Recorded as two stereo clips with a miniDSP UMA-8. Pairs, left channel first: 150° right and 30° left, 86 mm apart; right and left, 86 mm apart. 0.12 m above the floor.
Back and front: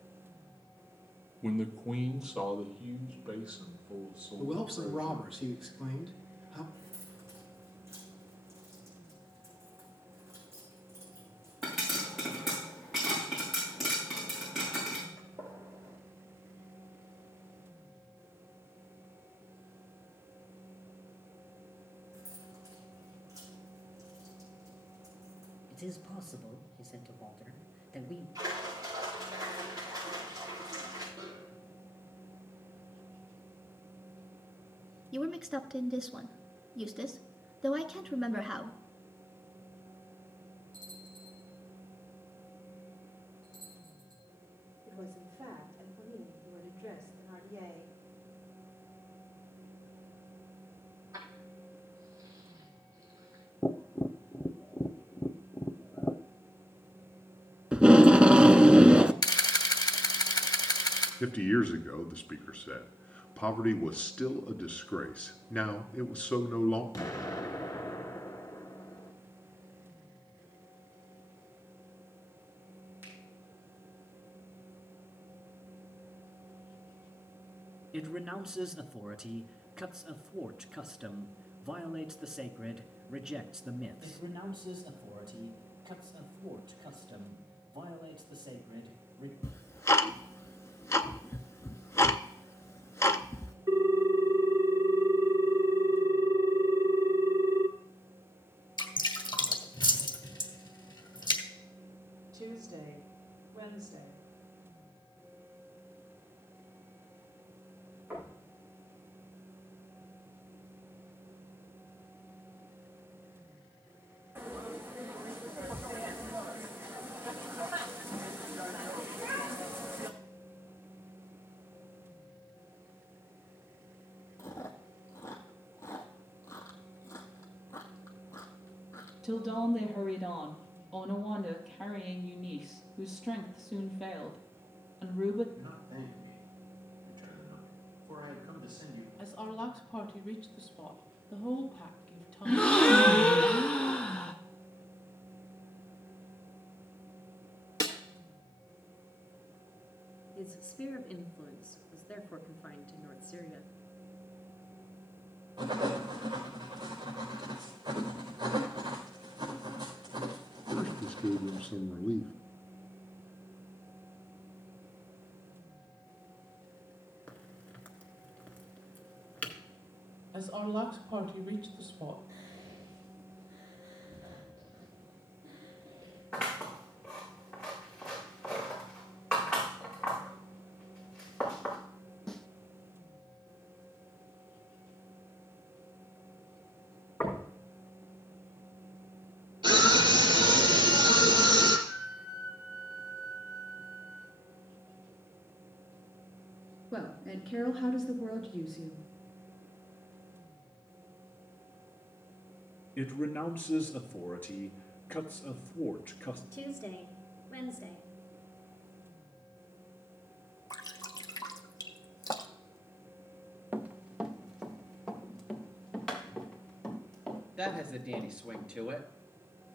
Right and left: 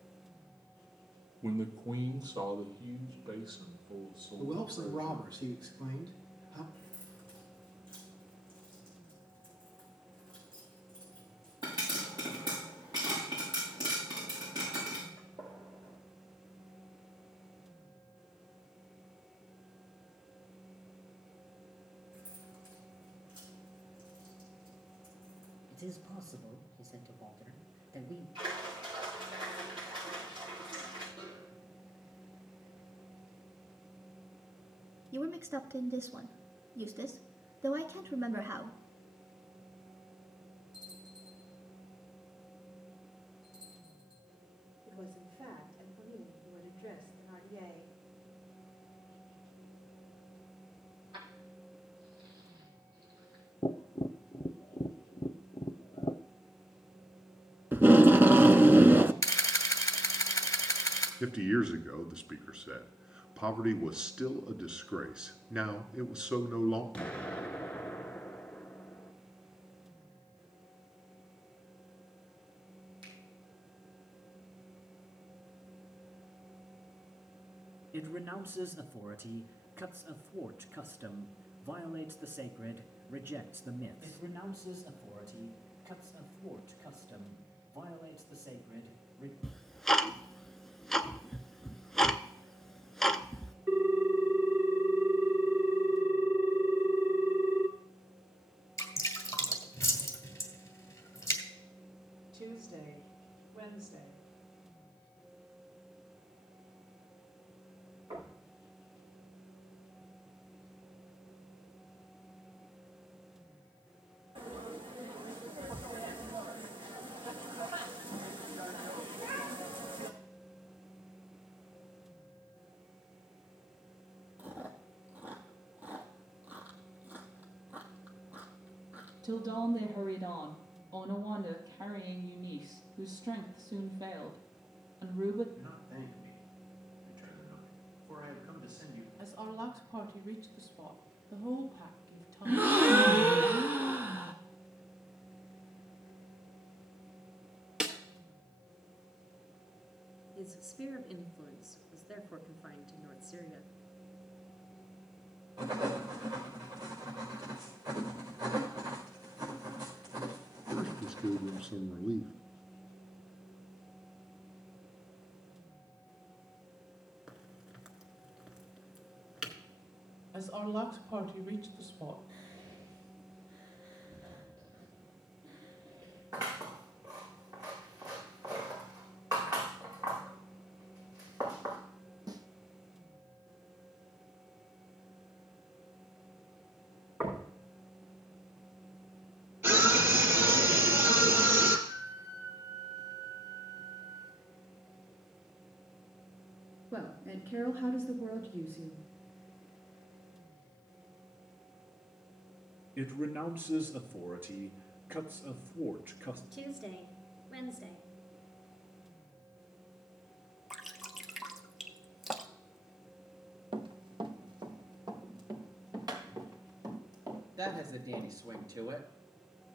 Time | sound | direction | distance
1.4 | a man speaking | 125° left | 1.7 m
4.4 | a man speaking | 120° left | 3.5 m
6.7 | keys jangling | 90° left | 5.5 m
11.6 | a pop | 125° left | 7 m
15.2 | a gunshot | 80° left | 3 m
22.1 | keys jangling | 75° left | 5 m
25.7 | a man speaking | 125° left | 2.5 m
28.4 | a splash | 75° left | 6.5 m
31.2 | a snare drum | 65° left | 4.5 m
35.1 | a woman speaking | 110° left | 1.2 m
40.7 | a bell | 55° left | 5 m
44.9 | a woman speaking | 90° left | 6.5 m
51.1 | keys jangling | 80° left | 4 m
53.6 | tapping | 80° right | 0.6 m
57.7 | tape being pulled | 90° left | 0.5 m
59.2 | a camera shutter | 135° right | 1.3 m
61.2 | a man speaking | 155° left | 1.1 m
66.9 | an explosion | 160° right | 1.2 m
73.0 | a finger snap | 95° left | 3.5 m
77.9 | a man speaking | 110° left | 1.2 m
84.0 | a man speaking | 50° left | 4.5 m
89.4 | ticking | 175° right | 0.6 m
93.7 | a ringtone | 45° left | 1.0 m
98.8 | dripping | 135° right | 1.5 m
102.3 | a woman speaking | 70° left | 5 m
108.1 | knocking | 110° left | 7.5 m
114.3 | frying | 95° left | 1.4 m
119.1 | a cat meowing | 110° left | 6 m
124.4 | chewing | 155° left | 1.8 m
129.2 | a woman speaking | 120° left | 3.5 m
135.6 | a man speaking | 55° left | 6 m
139.2 | a woman speaking | 135° left | 3.5 m
142.4 | a gasp | 145° left | 1.2 m
147.8 | a snare drum | 170° left | 1.3 m
150.3 | a woman speaking | 165° left | 1.2 m
155.6 | writing | 60° left | 5.5 m
160.7 | a man speaking | 160° left | 1.1 m
167.3 | a crack | 165° left | 1.6 m
170.3 | a woman speaking | 50° left | 3 m
172.3 | whispering | 75° left | 3.5 m
176.3 | scissors | 130° left | 6 m
182.3 | a snare drum | 125° left | 0.8 m
187.2 | knocking | 150° left | 4 m
189.6 | a scream | 35° left | 3.5 m
191.9 | a flute | 110° left | 2.5 m
196.9 | a woman speaking | 130° left | 1.7 m
203.0 | a man speaking | 150° left | 2 m
206.5 | a woman speaking | 170° left | 2.5 m
210.7 | dripping | 175° left | 1.0 m
213.7 | running footsteps | 100° left | 1.2 m
217.6 | a woman speaking | 105° left | 2.5 m